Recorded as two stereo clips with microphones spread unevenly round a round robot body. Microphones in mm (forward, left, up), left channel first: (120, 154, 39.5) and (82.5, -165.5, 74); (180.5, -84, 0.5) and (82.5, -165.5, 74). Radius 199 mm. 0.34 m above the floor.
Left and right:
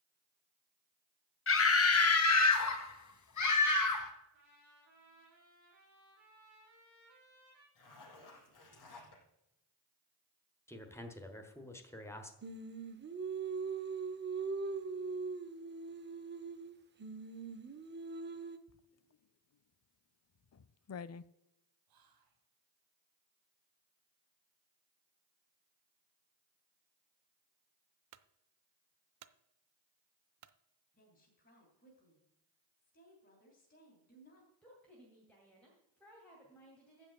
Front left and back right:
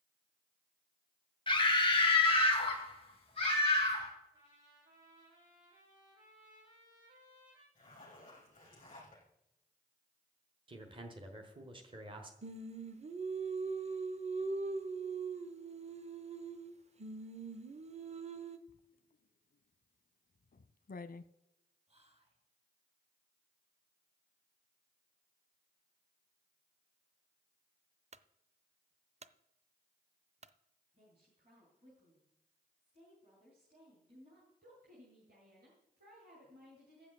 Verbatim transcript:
She repented of her foolish curiosity. Writing. Then she cried quickly, "Stay, brother, stay. Do not, don't pity me, Diana, for I haven't minded it at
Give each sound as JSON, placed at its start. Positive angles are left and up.
{"t": 1.5, "sound": "a scream", "azimuth_deg": 45, "distance_m": 1.8}
{"t": 4.3, "sound": "a trumpet", "azimuth_deg": -155, "distance_m": 7.0}
{"t": 7.8, "sound": "a zipper", "azimuth_deg": 60, "distance_m": 5.5}
{"t": 10.7, "sound": "a man speaking", "azimuth_deg": 140, "distance_m": 1.3}
{"t": 12.4, "sound": "singing", "azimuth_deg": -90, "distance_m": 1.1}
{"t": 18.7, "sound": "writing", "azimuth_deg": 35, "distance_m": 0.5}
{"t": 21.9, "sound": "whispering", "azimuth_deg": -95, "distance_m": 3.5}
{"t": 28.1, "sound": "a clunk", "azimuth_deg": -75, "distance_m": 0.7}
{"t": 30.9, "sound": "a woman speaking", "azimuth_deg": 145, "distance_m": 2.5}
{"t": 34.6, "sound": "a woman speaking", "azimuth_deg": 165, "distance_m": 2.0}